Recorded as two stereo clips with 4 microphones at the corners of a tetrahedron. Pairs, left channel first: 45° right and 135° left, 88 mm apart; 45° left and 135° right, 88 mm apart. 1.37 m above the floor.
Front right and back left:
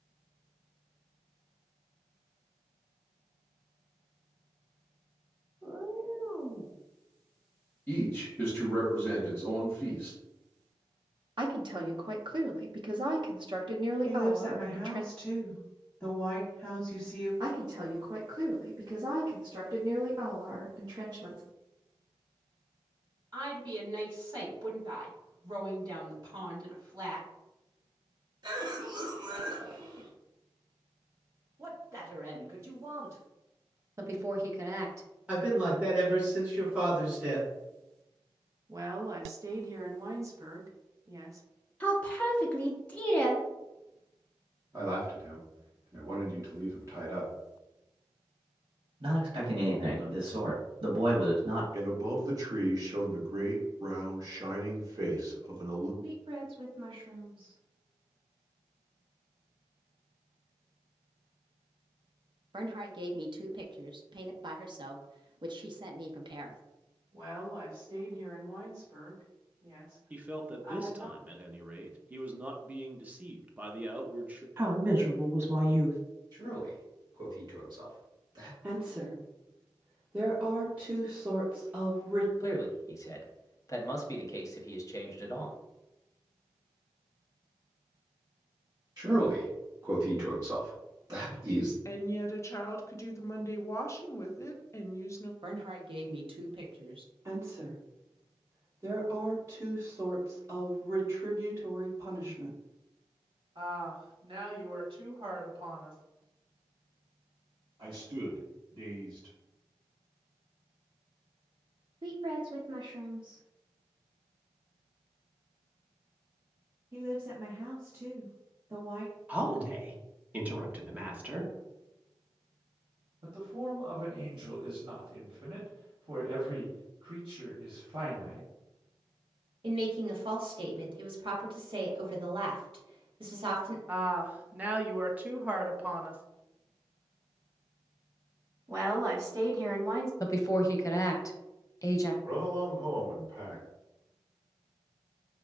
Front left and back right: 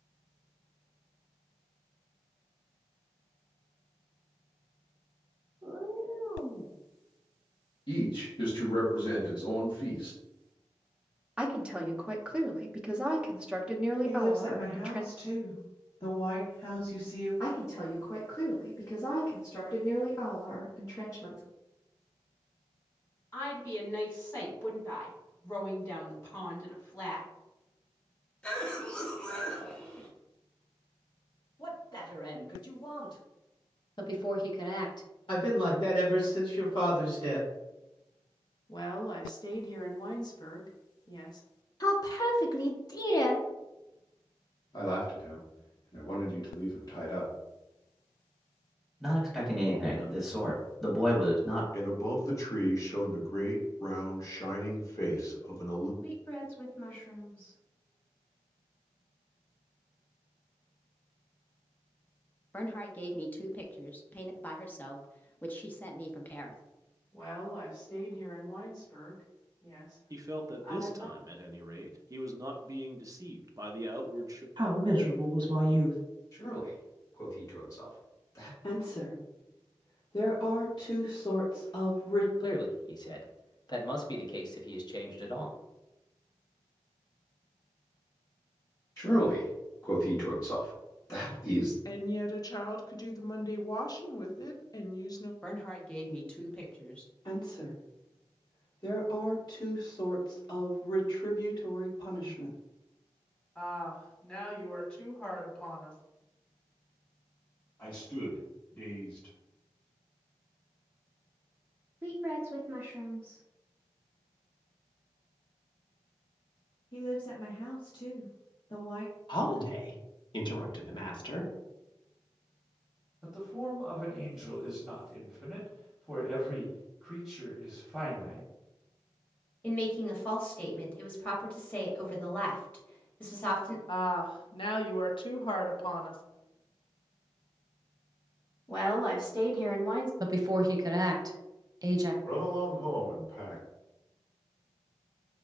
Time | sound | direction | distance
5.6 | a cat meowing | 165° right | 0.7 m
7.9 | a man speaking | 40° left | 1.0 m
11.4 | a woman speaking | 150° left | 0.7 m
14.0 | a woman speaking | 35° left | 1.1 m
17.4 | a woman speaking | 95° left | 0.9 m
23.3 | a woman speaking | 100° left | 2.0 m
28.4 | a cough | 125° left | 0.6 m
31.6 | a man speaking | 80° left | 1.3 m
34.0 | a woman speaking | 80° left | 0.8 m
35.3 | a man speaking | 60° left | 1.2 m
38.7 | a woman speaking | 85° left | 0.7 m
41.8 | a woman speaking | 25° left | 0.5 m
44.7 | a man speaking | 80° left | 1.2 m
49.0 | a man speaking | 125° left | 1.1 m
51.7 | a man speaking | 95° left | 1.0 m
56.0 | a woman speaking | 110° left | 1.4 m
62.5 | a woman speaking | 115° left | 0.6 m
67.1 | a woman speaking | 105° left | 1.3 m
70.1 | a man speaking | 160° right | 0.5 m
74.6 | a woman speaking | 165° right | 1.1 m
76.3 | a man speaking | 100° left | 1.6 m
78.6 | a woman speaking | 65° left | 0.9 m
82.4 | a man speaking | 10° left | 0.7 m
89.0 | a man speaking | 90° left | 0.9 m
91.8 | a woman speaking | 10° left | 0.5 m
95.4 | a woman speaking | 125° left | 0.8 m
97.2 | a woman speaking | 80° left | 1.6 m
103.5 | a woman speaking | 120° left | 1.3 m
107.8 | a man speaking | 105° left | 1.7 m
112.0 | a woman speaking | 160° left | 0.6 m
116.9 | a woman speaking | 70° left | 0.7 m
119.3 | a woman speaking | 65° left | 0.8 m
123.2 | a man speaking | 135° left | 1.0 m
129.6 | a woman speaking | 115° left | 1.2 m
133.9 | a woman speaking | 65° left | 0.5 m
138.7 | a woman speaking | 85° left | 1.5 m
140.2 | a woman speaking | 95° right | 0.6 m
142.2 | a man speaking | 90° left | 1.6 m